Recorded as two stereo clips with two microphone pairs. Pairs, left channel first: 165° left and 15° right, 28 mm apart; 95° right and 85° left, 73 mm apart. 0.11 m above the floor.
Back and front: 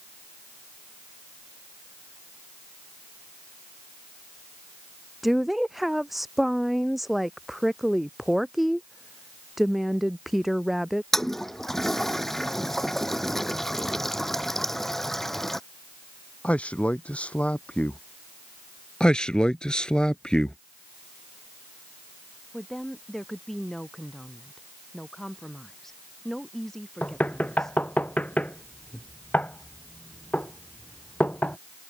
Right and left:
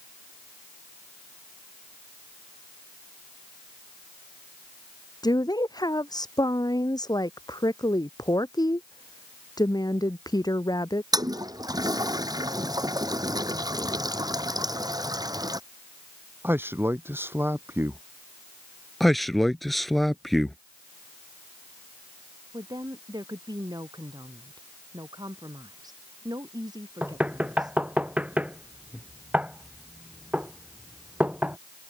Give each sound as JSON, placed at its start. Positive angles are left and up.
{"t": 5.2, "sound": "a woman speaking", "azimuth_deg": -95}
{"t": 11.1, "sound": "a toilet flushing", "azimuth_deg": 95}
{"t": 16.4, "sound": "a man speaking", "azimuth_deg": 140}
{"t": 19.0, "sound": "a man speaking", "azimuth_deg": 180}
{"t": 22.5, "sound": "a woman speaking", "azimuth_deg": 95}
{"t": 27.0, "sound": "knocking", "azimuth_deg": 155}